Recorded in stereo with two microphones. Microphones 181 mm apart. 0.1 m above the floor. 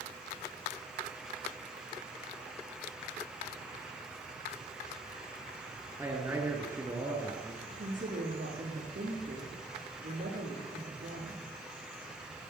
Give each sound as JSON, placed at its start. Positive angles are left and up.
{"t": 6.0, "sound": "a man speaking", "side_deg": -15, "distance_m": 2.0}
{"t": 7.6, "sound": "a woman speaking", "side_deg": -75, "distance_m": 5.5}